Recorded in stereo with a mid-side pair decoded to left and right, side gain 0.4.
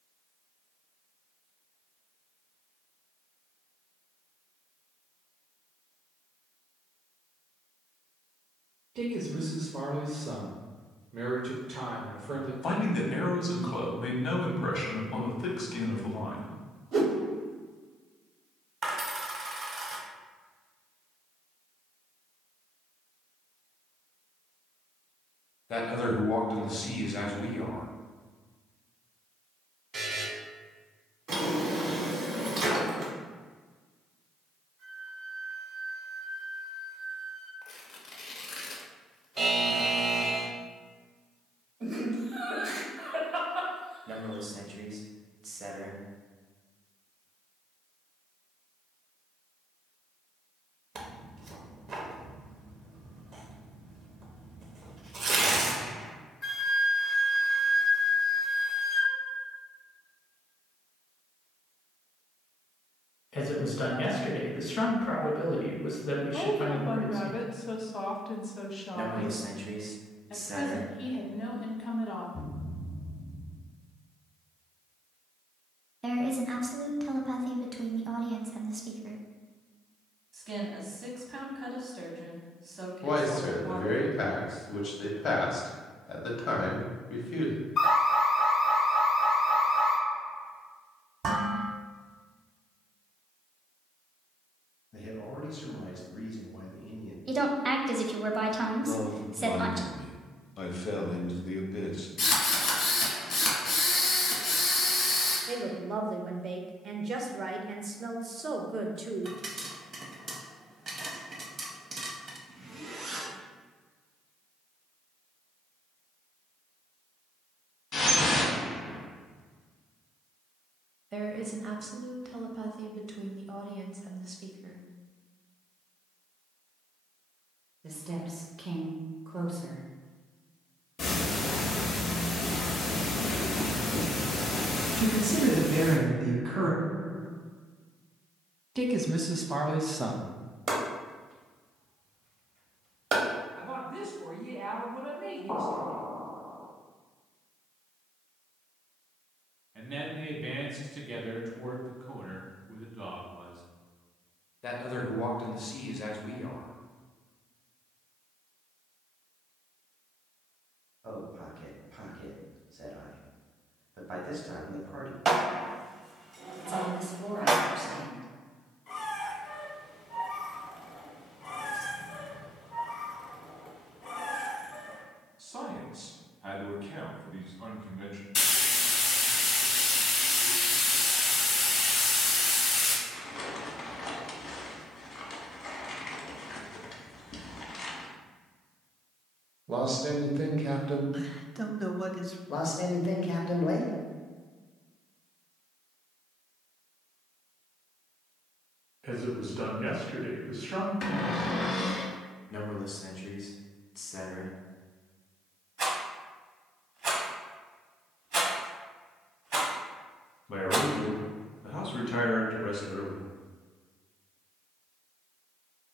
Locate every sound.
8.9 s a man speaking: 60° right, 0.6 m
12.6 s a man speaking: 65° left, 0.8 m
16.9 s a whoosh: 70° right, 1.0 m
18.8 s a dropped coin: 65° right, 1.1 m
25.7 s a man speaking: 65° left, 0.7 m
29.9 s a buzzer: 60° right, 1.0 m
31.3 s a drawer: 60° right, 1.1 m
34.8 s a flute: 70° right, 1.0 m
37.6 s tearing paper: 60° left, 0.5 m
39.4 s a buzzer: 40° right, 0.6 m
41.8 s laughter: 65° right, 1.0 m
44.1 s a man speaking: 60° right, 0.8 m
51.0 s tearing paper: 60° right, 0.6 m
56.4 s a flute: 45° left, 0.6 m
63.3 s a man speaking: 65° left, 1.0 m
66.3 s a woman speaking: 45° left, 0.6 m
69.0 s a man speaking: 50° right, 0.8 m
70.3 s a woman speaking: 60° left, 0.8 m
72.3 s a thud: 65° left, 0.9 m
76.0 s a woman speaking: 30° right, 0.6 m
80.3 s a woman speaking: 55° right, 0.9 m
83.0 s a man speaking: 60° left, 0.7 m
87.8 s an alarm: 70° left, 0.9 m
91.2 s dishes clattering: 70° right, 1.1 m
94.9 s a man speaking: 70° left, 1.0 m
97.3 s a woman speaking: 35° right, 0.6 m
98.8 s a man speaking: 55° left, 0.6 m
102.2 s a drill: 65° left, 1.1 m
105.5 s a woman speaking: 55° right, 0.5 m
109.2 s a pop: 45° right, 0.7 m
112.5 s a zipper: 60° right, 1.1 m
117.9 s dripping: 70° left, 1.1 m
121.1 s a woman speaking: 45° right, 0.6 m
127.8 s a woman speaking: 60° right, 0.6 m
131.0 s ticking: 65° left, 0.6 m
135.0 s a man speaking: 65° right, 1.2 m
138.8 s a man speaking: 25° right, 0.6 m
140.7 s chopping: 65° right, 0.9 m
143.6 s a woman speaking: 65° right, 1.2 m
145.5 s an explosion: 40° left, 0.6 m
149.8 s a man speaking: 50° right, 0.8 m
154.6 s a man speaking: 65° left, 0.6 m
161.0 s a man speaking: 65° right, 1.0 m
165.2 s dishes clattering: 55° right, 0.7 m
166.6 s a woman speaking: 65° right, 0.8 m
168.9 s a squeak: 65° left, 1.0 m
175.4 s a man speaking: 50° right, 0.8 m
178.3 s frying: 70° left, 0.9 m
183.1 s crumpling: 55° left, 0.8 m
189.7 s a man speaking: 55° right, 0.6 m
191.1 s a man speaking: 20° right, 0.5 m
192.5 s a man speaking: 70° left, 0.6 m
199.0 s a man speaking: 70° right, 1.1 m
201.0 s a cupboard door: 60° left, 0.7 m
202.5 s a man speaking: 60° left, 0.8 m
205.8 s a rattle: 65° right, 1.1 m
210.5 s a man speaking: 70° left, 1.0 m